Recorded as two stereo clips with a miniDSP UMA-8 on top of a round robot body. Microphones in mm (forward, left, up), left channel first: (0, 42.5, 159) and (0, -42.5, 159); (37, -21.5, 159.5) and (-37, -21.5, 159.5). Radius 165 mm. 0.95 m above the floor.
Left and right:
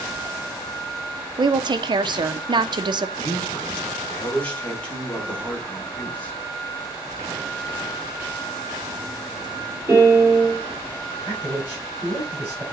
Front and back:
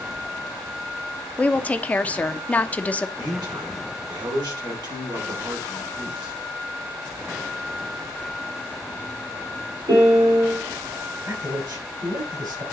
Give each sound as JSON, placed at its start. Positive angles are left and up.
{"t": 1.4, "sound": "a woman speaking", "azimuth_deg": -70, "distance_m": 0.9}
{"t": 3.2, "sound": "a man speaking", "azimuth_deg": 165, "distance_m": 3.0}
{"t": 9.9, "sound": "a piano", "azimuth_deg": -160, "distance_m": 5.5}
{"t": 11.2, "sound": "a man speaking", "azimuth_deg": -160, "distance_m": 3.5}